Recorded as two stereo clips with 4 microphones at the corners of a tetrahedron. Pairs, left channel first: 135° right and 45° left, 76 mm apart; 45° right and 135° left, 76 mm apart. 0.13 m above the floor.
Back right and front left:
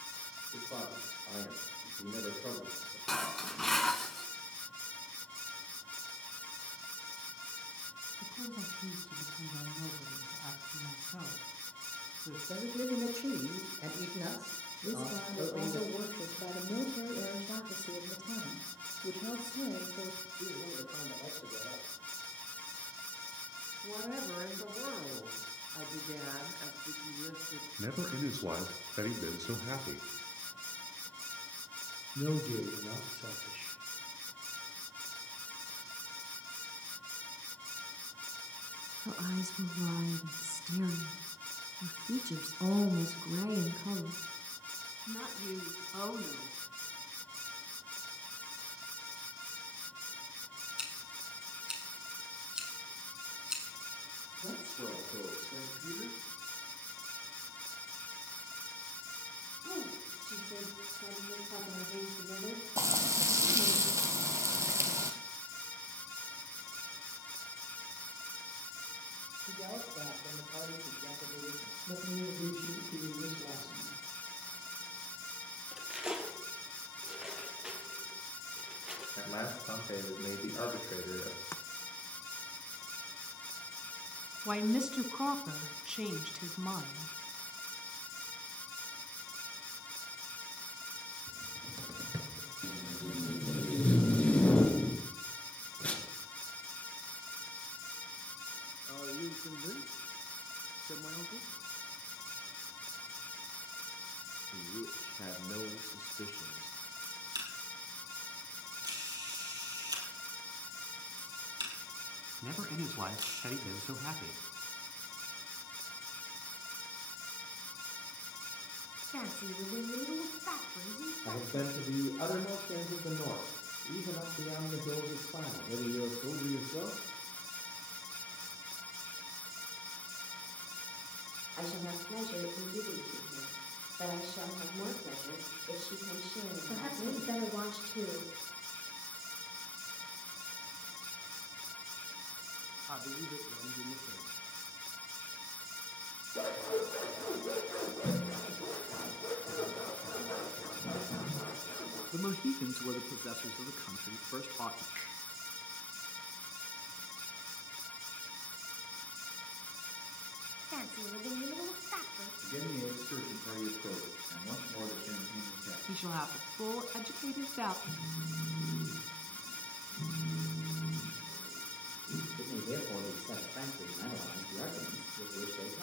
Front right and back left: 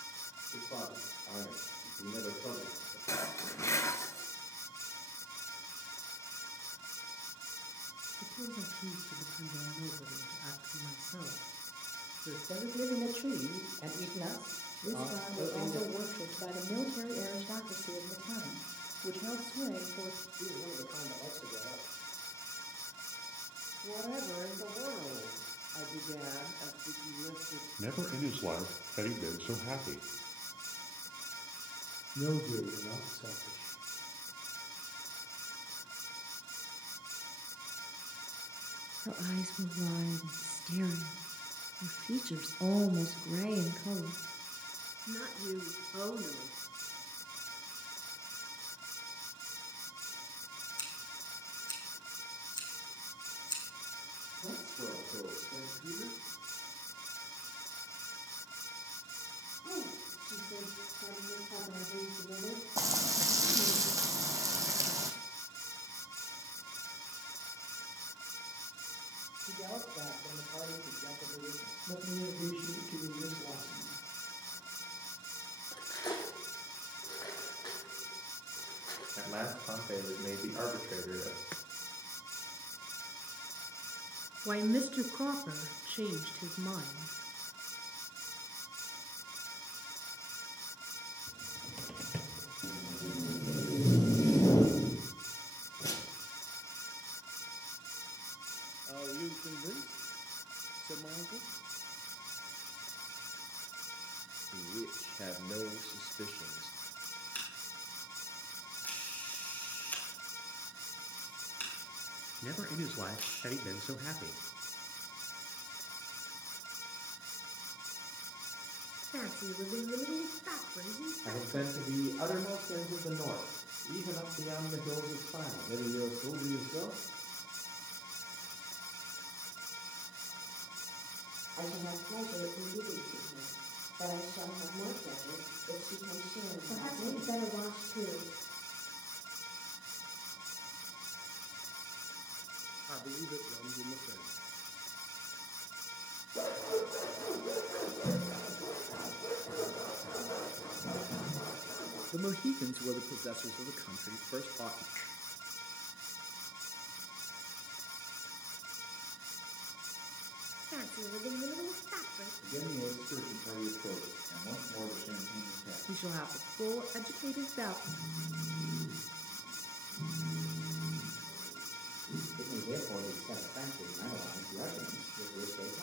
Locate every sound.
0.5 s a man speaking: 40° right, 7.5 m
3.1 s dishes clattering: 50° right, 1.1 m
8.2 s a woman speaking: 115° right, 1.5 m
12.5 s a man speaking: 85° left, 3 m
14.8 s a woman speaking: 120° right, 3 m
20.4 s a man speaking: 130° right, 5.5 m
23.8 s a woman speaking: 105° left, 2.5 m
27.8 s a man speaking: 70° left, 1.9 m
32.1 s a man speaking: 35° right, 3.5 m
39.0 s a woman speaking: 60° left, 1.5 m
45.1 s a woman speaking: 125° left, 1.5 m
50.8 s scissors: 35° right, 4 m
54.4 s a man speaking: 110° left, 8.5 m
59.6 s a woman speaking: 50° right, 4.5 m
62.8 s frying: 95° left, 1.9 m
69.5 s a man speaking: 70° left, 5.5 m
71.9 s a man speaking: 60° left, 7 m
75.7 s cutlery clinking: 35° right, 2.5 m
79.2 s a man speaking: 160° right, 4 m
81.5 s chopping: 100° right, 0.6 m
84.5 s a woman speaking: 115° left, 1.1 m
91.3 s a cupboard door: 55° left, 1.4 m
92.6 s tape being pulled: 65° right, 2.5 m
98.9 s a man speaking: 135° right, 1.7 m
104.5 s a man speaking: 135° right, 1.3 m
107.0 s a camera shutter: 20° left, 5 m
112.4 s a man speaking: 15° left, 1.4 m
119.1 s a woman speaking: 130° right, 1.5 m
121.2 s a man speaking: 145° right, 3.5 m
125.7 s a man speaking: 155° left, 3 m
131.6 s a woman speaking: 135° left, 7 m
136.7 s a woman speaking: 45° right, 7 m
142.9 s a man speaking: 45° left, 1.2 m
146.3 s scissors: 80° right, 8.5 m
152.1 s a man speaking: 175° left, 1.2 m
154.9 s a finger snap: 10° right, 6.5 m
160.7 s a woman speaking: 115° left, 1.2 m
162.4 s a man speaking: 75° right, 3 m
165.9 s a woman speaking: 105° left, 1.3 m
167.8 s a phone buzzing: 120° right, 5.5 m
172.4 s a man speaking: 170° left, 5 m